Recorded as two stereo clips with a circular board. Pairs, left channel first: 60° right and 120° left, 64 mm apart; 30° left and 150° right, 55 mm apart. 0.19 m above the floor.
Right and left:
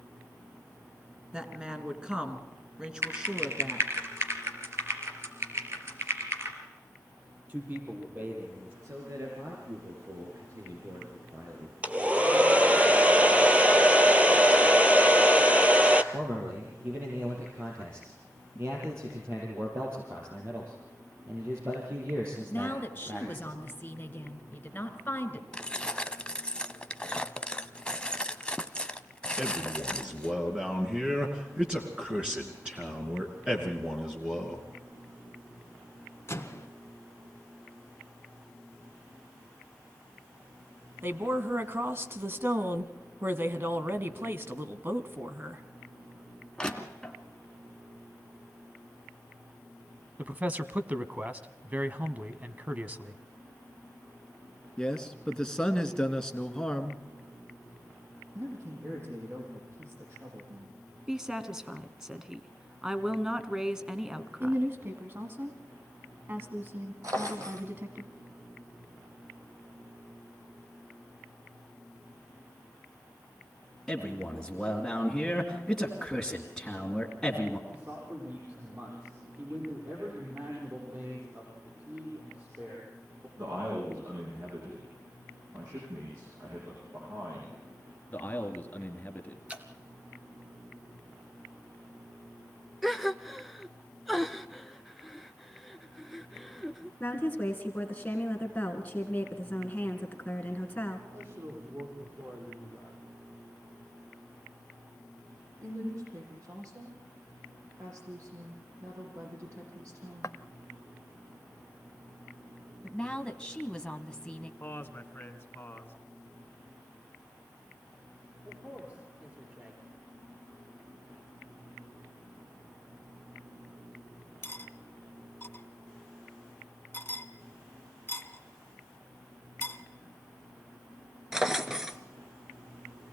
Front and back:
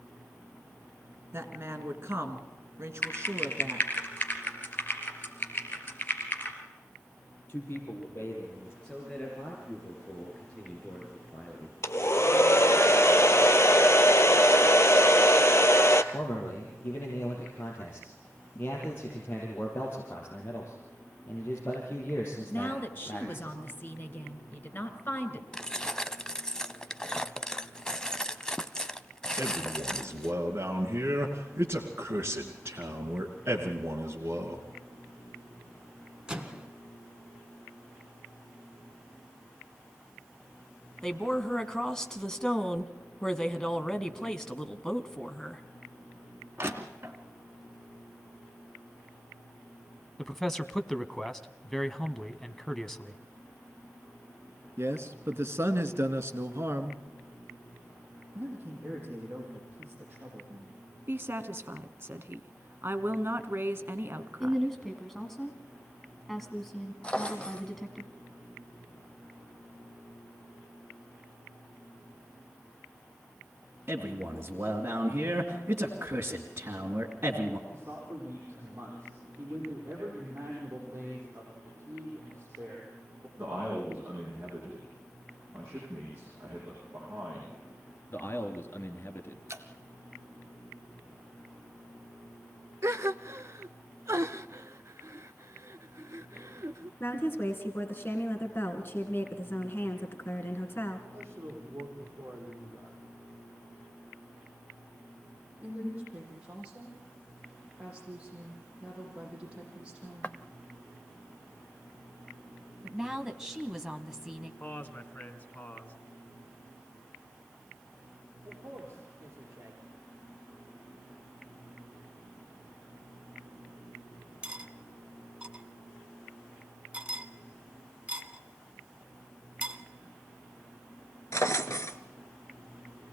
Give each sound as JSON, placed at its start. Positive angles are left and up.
{"t": 1.3, "sound": "a woman speaking", "azimuth_deg": -165, "distance_m": 2.5}
{"t": 3.0, "sound": "typing on a keyboard", "azimuth_deg": 80, "distance_m": 3.5}
{"t": 7.5, "sound": "a man speaking", "azimuth_deg": 65, "distance_m": 5.0}
{"t": 8.8, "sound": "a man speaking", "azimuth_deg": 100, "distance_m": 4.0}
{"t": 11.8, "sound": "a hair dryer", "azimuth_deg": 55, "distance_m": 1.1}
{"t": 16.1, "sound": "a man speaking", "azimuth_deg": 75, "distance_m": 4.5}
{"t": 22.4, "sound": "a woman speaking", "azimuth_deg": -10, "distance_m": 3.0}
{"t": 25.5, "sound": "keys jangling", "azimuth_deg": -25, "distance_m": 0.7}
{"t": 29.4, "sound": "a man speaking", "azimuth_deg": -170, "distance_m": 2.5}
{"t": 36.3, "sound": "a microwave", "azimuth_deg": -80, "distance_m": 1.7}
{"t": 41.0, "sound": "a woman speaking", "azimuth_deg": 100, "distance_m": 1.4}
{"t": 46.6, "sound": "crushing", "azimuth_deg": -135, "distance_m": 2.0}
{"t": 50.2, "sound": "a man speaking", "azimuth_deg": 105, "distance_m": 1.1}
{"t": 54.8, "sound": "a man speaking", "azimuth_deg": -135, "distance_m": 1.9}
{"t": 58.4, "sound": "a man speaking", "azimuth_deg": 160, "distance_m": 6.0}
{"t": 61.1, "sound": "a woman speaking", "azimuth_deg": -160, "distance_m": 1.5}
{"t": 64.4, "sound": "a woman speaking", "azimuth_deg": 115, "distance_m": 1.6}
{"t": 67.0, "sound": "a drawer", "azimuth_deg": 95, "distance_m": 3.0}
{"t": 73.9, "sound": "a man speaking", "azimuth_deg": -145, "distance_m": 2.5}
{"t": 77.7, "sound": "a man speaking", "azimuth_deg": 170, "distance_m": 5.5}
{"t": 83.4, "sound": "a man speaking", "azimuth_deg": 150, "distance_m": 9.0}
{"t": 88.1, "sound": "a man speaking", "azimuth_deg": 0, "distance_m": 2.5}
{"t": 89.5, "sound": "dripping", "azimuth_deg": -170, "distance_m": 1.6}
{"t": 92.8, "sound": "a gasp", "azimuth_deg": -150, "distance_m": 0.7}
{"t": 97.0, "sound": "a woman speaking", "azimuth_deg": -5, "distance_m": 2.0}
{"t": 101.1, "sound": "a man speaking", "azimuth_deg": 165, "distance_m": 7.5}
{"t": 105.6, "sound": "a woman speaking", "azimuth_deg": 145, "distance_m": 8.5}
{"t": 110.2, "sound": "footsteps", "azimuth_deg": -30, "distance_m": 1.2}
{"t": 112.8, "sound": "a woman speaking", "azimuth_deg": -95, "distance_m": 1.0}
{"t": 114.6, "sound": "a man speaking", "azimuth_deg": -20, "distance_m": 1.9}
{"t": 118.5, "sound": "a man speaking", "azimuth_deg": -175, "distance_m": 3.5}
{"t": 124.4, "sound": "cutlery clinking", "azimuth_deg": -95, "distance_m": 1.1}
{"t": 131.3, "sound": "a drawer", "azimuth_deg": 40, "distance_m": 1.0}